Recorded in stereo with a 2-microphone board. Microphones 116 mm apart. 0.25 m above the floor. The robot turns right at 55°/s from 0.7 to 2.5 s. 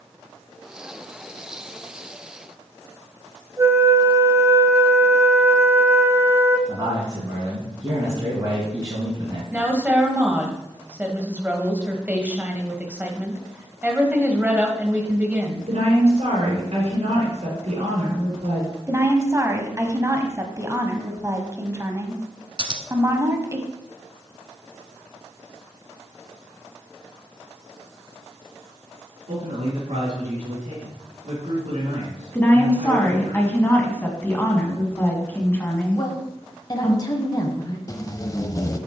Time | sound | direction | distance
3.6 | a flute | 25° right (ahead or behind) | 1.0 m
6.7 | a man speaking | 35° right (ahead or behind) | 2.5 m
9.5 | a woman speaking | 15° right (ahead or behind) | 1.4 m
15.7 | a woman speaking | 70° right (ahead or behind) | 4.5 m
18.9 | a woman speaking | 25° right (ahead or behind) | 1.2 m
22.6 | scissors | 45° right (ahead or behind) | 0.9 m
29.3 | a man speaking | 65° right (ahead or behind) | 3 m
32.3 | a woman speaking | 15° left (ahead or behind) | 2 m
36.0 | a woman speaking | 35° left (ahead or behind) | 1.3 m
37.9 | tape being pulled | 30° left (ahead or behind) | 0.6 m